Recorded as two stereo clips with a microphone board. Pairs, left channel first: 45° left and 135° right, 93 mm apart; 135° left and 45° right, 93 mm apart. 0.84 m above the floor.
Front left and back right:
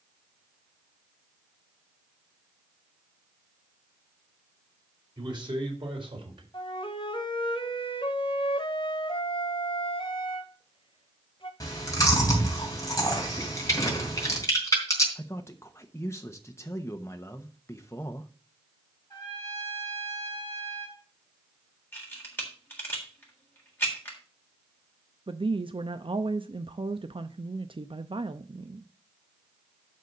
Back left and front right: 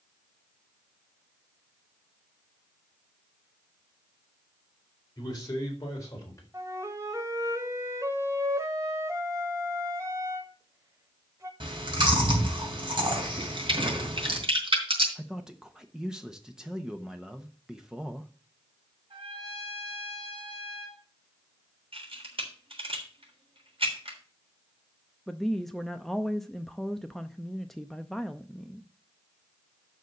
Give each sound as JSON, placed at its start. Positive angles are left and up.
{"t": 5.2, "sound": "a man speaking", "azimuth_deg": -175, "distance_m": 4.0}
{"t": 6.5, "sound": "a flute", "azimuth_deg": 15, "distance_m": 1.4}
{"t": 11.6, "sound": "chewing", "azimuth_deg": -10, "distance_m": 3.0}
{"t": 13.4, "sound": "a crack", "azimuth_deg": -15, "distance_m": 3.5}
{"t": 15.2, "sound": "a man speaking", "azimuth_deg": 30, "distance_m": 0.9}
{"t": 19.1, "sound": "a trumpet", "azimuth_deg": -15, "distance_m": 5.0}
{"t": 21.9, "sound": "a camera shutter", "azimuth_deg": -25, "distance_m": 3.5}
{"t": 25.3, "sound": "a woman speaking", "azimuth_deg": -135, "distance_m": 0.6}